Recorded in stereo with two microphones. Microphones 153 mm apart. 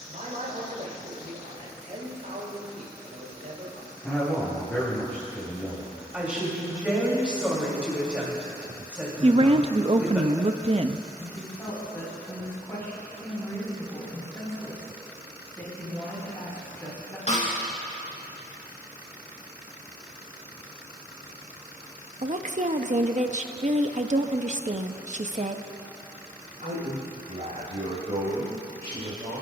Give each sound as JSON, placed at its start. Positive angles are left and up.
{"t": 0.1, "sound": "a man speaking", "side_deg": -50, "distance_m": 4.0}
{"t": 4.0, "sound": "a man speaking", "side_deg": 10, "distance_m": 4.5}
{"t": 6.1, "sound": "a woman speaking", "side_deg": -5, "distance_m": 3.5}
{"t": 9.2, "sound": "a woman speaking", "side_deg": -40, "distance_m": 0.5}
{"t": 11.2, "sound": "a woman speaking", "side_deg": 15, "distance_m": 4.5}
{"t": 17.3, "sound": "a snare drum", "side_deg": 50, "distance_m": 3.0}
{"t": 22.2, "sound": "a woman speaking", "side_deg": -50, "distance_m": 0.7}
{"t": 26.6, "sound": "a man speaking", "side_deg": -55, "distance_m": 5.0}